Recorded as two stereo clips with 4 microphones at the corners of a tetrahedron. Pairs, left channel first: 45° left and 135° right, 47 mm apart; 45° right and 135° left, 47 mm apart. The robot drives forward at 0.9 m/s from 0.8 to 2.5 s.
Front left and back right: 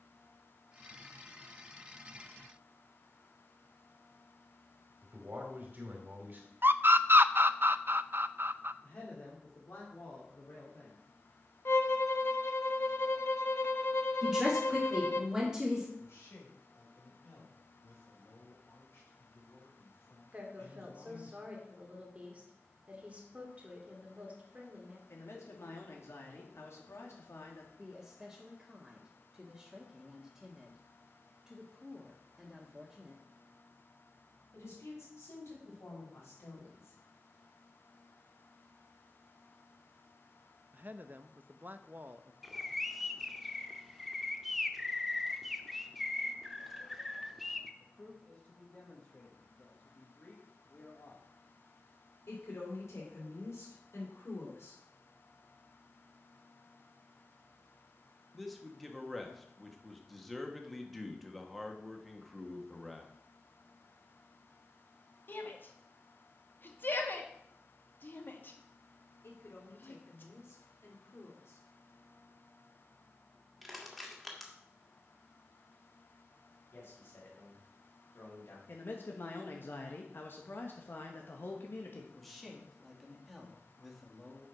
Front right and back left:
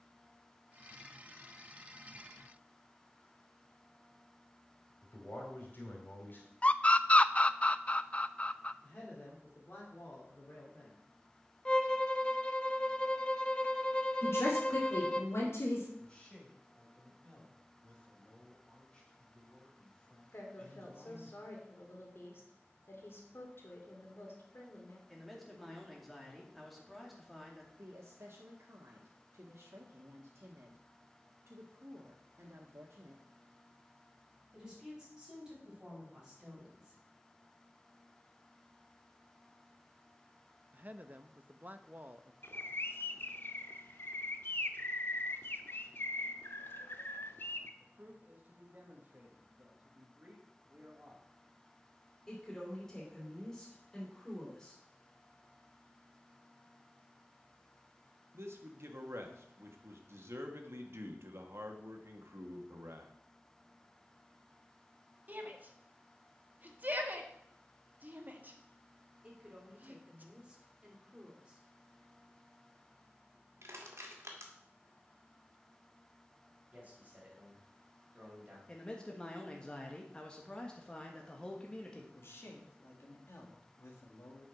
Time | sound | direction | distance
5.0 | a man speaking | 85° right | 3 m
6.6 | a scream | 100° right | 0.5 m
8.8 | a man speaking | 5° left | 2.5 m
11.7 | a violin | 20° left | 0.7 m
14.2 | a woman speaking | 60° right | 2.5 m
16.0 | a man speaking | 30° left | 4 m
20.3 | a woman speaking | 75° right | 2.5 m
25.1 | a man speaking | 45° left | 2.5 m
27.8 | a woman speaking | 145° left | 1.4 m
34.5 | a woman speaking | 60° left | 4.5 m
40.7 | a man speaking | straight behind | 0.5 m
42.4 | a bird | 50° right | 0.7 m
47.8 | a man speaking | 85° left | 1.6 m
52.3 | a woman speaking | 30° left | 2.5 m
58.3 | a man speaking | 135° left | 1.4 m
65.3 | a shout | 85° left | 1.5 m
69.2 | a woman speaking | 65° left | 2.5 m
73.6 | crushing | 135° left | 1.8 m
76.7 | a man speaking | 75° left | 4.5 m
78.7 | a man speaking | 20° left | 1.2 m
82.1 | a man speaking | 40° right | 2 m